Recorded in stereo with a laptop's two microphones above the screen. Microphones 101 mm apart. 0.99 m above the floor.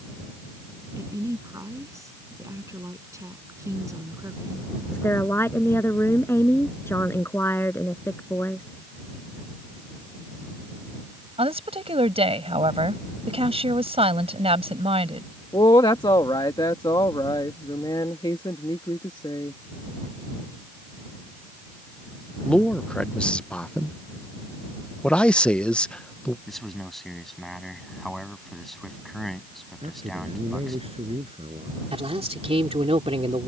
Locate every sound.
1.0 s a woman speaking: 30° right (ahead or behind)
4.9 s a woman speaking: 25° left (ahead or behind)
11.4 s a woman speaking: 75° right (ahead or behind)
15.5 s a woman speaking: 45° left (ahead or behind)
22.4 s a man speaking: 10° left (ahead or behind)
26.5 s a man speaking: 5° left (ahead or behind)
29.8 s a man speaking: 75° right (ahead or behind)
31.9 s a man speaking: 80° right